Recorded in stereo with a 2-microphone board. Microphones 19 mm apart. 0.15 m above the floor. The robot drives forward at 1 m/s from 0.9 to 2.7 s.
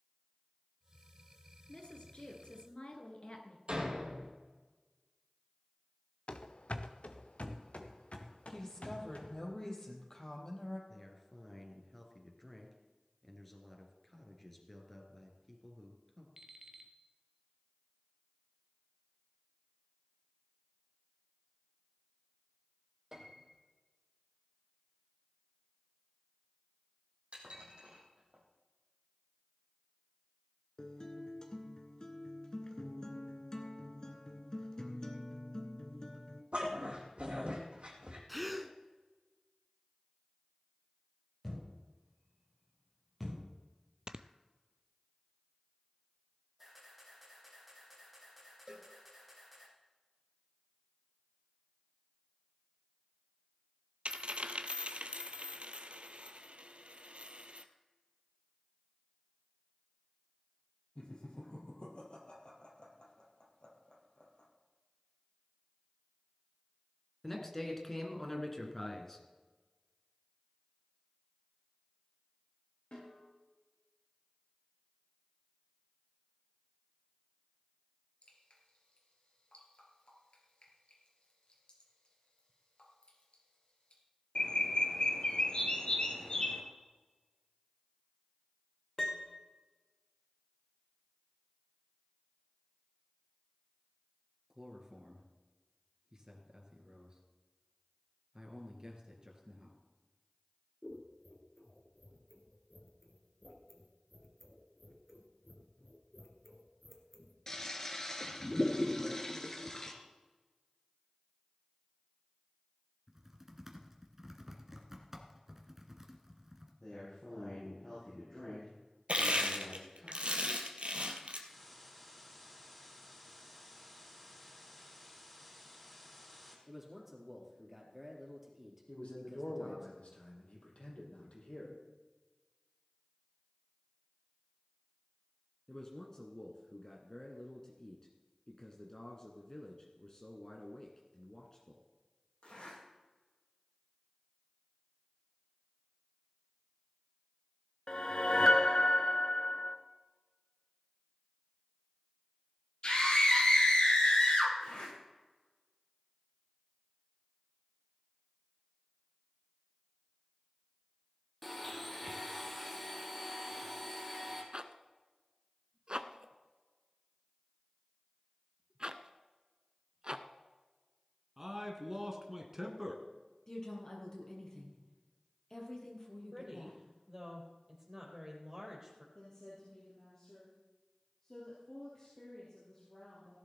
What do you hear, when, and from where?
1.7 s a woman speaking: 55° left (ahead or behind), 2.5 m; by 3.6 s 50° left (ahead or behind), 2.5 m
3.7 s a door slam: 55° right (ahead or behind), 3 m
6.3 s running footsteps: 50° left (ahead or behind), 1.0 m; by 9.3 s 85° left, 4 m
8.5 s a woman speaking: 35° left (ahead or behind), 4 m
10.9 s a man speaking: 10° left (ahead or behind), 2.5 m
16.4 s an alarm clock: 15° right (ahead or behind), 1.3 m
23.1 s a piano: 20° right (ahead or behind), 2.5 m
27.3 s dishes clattering: 60° right (ahead or behind), 4.5 m
30.8 s a guitar: 35° left (ahead or behind), 1.4 m
36.5 s a dog barking: 65° right (ahead or behind), 3 m
38.3 s a gasp: centre (ahead or behind), 0.9 m
41.4 s a thud: 5° left (ahead or behind), 5.5 m
44.1 s snoring: 35° right (ahead or behind), 0.6 m
46.6 s a camera shutter: 10° right (ahead or behind), 6 m
48.7 s a cowbell: 35° right (ahead or behind), 2 m
54.0 s a dropped coin: 75° right (ahead or behind), 0.8 m
61.0 s laughter: 45° left (ahead or behind), 4 m
67.2 s a man speaking: 10° left (ahead or behind), 2.5 m
72.9 s a snare drum: 60° left (ahead or behind), 6.5 m
78.2 s dripping: 55° left (ahead or behind), 3.5 m
84.3 s a bird: 50° left (ahead or behind), 2 m
89.0 s a piano: 15° left (ahead or behind), 2.5 m
94.5 s a man speaking: 35° right (ahead or behind), 3 m
100.8 s scissors: 5° right (ahead or behind), 2.5 m
107.5 s a toilet flushing: 30° left (ahead or behind), 1.8 m
113.1 s typing on a keyboard: 15° right (ahead or behind), 1.8 m
116.8 s a man speaking: 20° left (ahead or behind), 6.5 m
119.1 s crushing: 70° right (ahead or behind), 2.0 m
121.5 s a hiss: 15° left (ahead or behind), 4.5 m
126.7 s a man speaking: 10° right (ahead or behind), 4 m
128.9 s a man speaking: 70° left (ahead or behind), 5 m
135.7 s a man speaking: 30° left (ahead or behind), 1.3 m
142.4 s a zipper: 70° left (ahead or behind), 6.5 m
147.9 s a whoosh: 55° left (ahead or behind), 1.0 m
152.8 s a scream: 50° left (ahead or behind), 4.5 m
154.6 s a zipper: 55° left (ahead or behind), 8 m
161.4 s a blender: centre (ahead or behind), 2.5 m
164.5 s a zipper: 45° right (ahead or behind), 0.7 m
171.4 s a man speaking: 20° right (ahead or behind), 1.7 m
173.5 s a woman speaking: 25° left (ahead or behind), 4.5 m
176.3 s a woman speaking: 20° right (ahead or behind), 4 m
179.2 s a woman speaking: 25° left (ahead or behind), 4 m